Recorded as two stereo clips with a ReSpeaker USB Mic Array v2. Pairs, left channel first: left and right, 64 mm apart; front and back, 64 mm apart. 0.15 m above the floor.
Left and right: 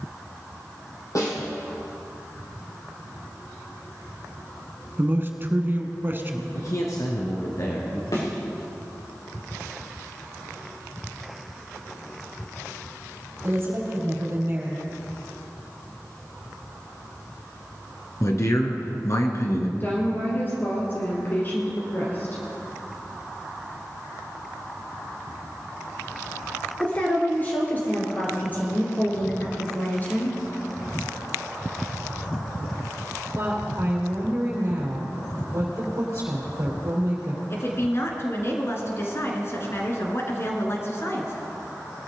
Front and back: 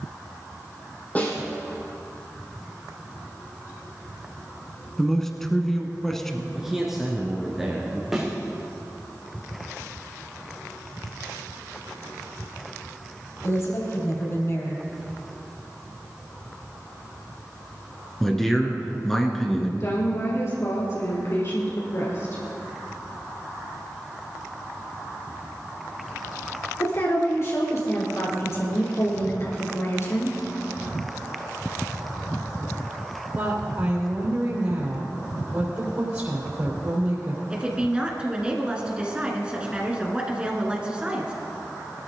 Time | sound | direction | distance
1.1 | a snare drum | 65° left | 4 m
5.0 | a man speaking | 80° right | 1.2 m
6.5 | a man speaking | 95° left | 1.8 m
8.1 | a thud | 95° left | 5 m
13.4 | a woman speaking | 45° right | 3.5 m
18.2 | a man speaking | 80° left | 2.0 m
19.8 | a woman speaking | 40° left | 3 m
26.8 | a woman speaking | 35° left | 2.5 m
33.4 | a woman speaking | 125° right | 3.5 m
37.5 | a woman speaking | 110° left | 2 m